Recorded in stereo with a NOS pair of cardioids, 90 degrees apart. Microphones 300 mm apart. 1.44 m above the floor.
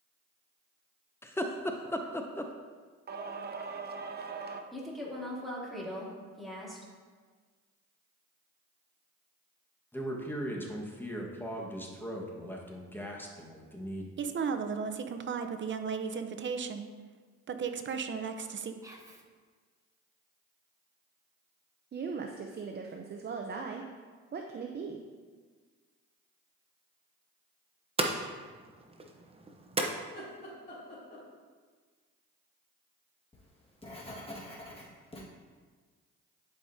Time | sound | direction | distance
1.2 | laughter | 10° left | 0.6 m
3.1 | singing | 35° right | 0.7 m
4.7 | a woman speaking | straight ahead | 3 m
9.9 | a man speaking | 5° left | 1.5 m
14.2 | a woman speaking | 40° right | 0.7 m
18.8 | whispering | 10° right | 1.4 m
21.9 | a woman speaking | 35° right | 0.6 m
28.0 | hammering | 20° right | 0.9 m
30.0 | laughter | 25° left | 2.5 m
33.3 | writing | 20° left | 1.8 m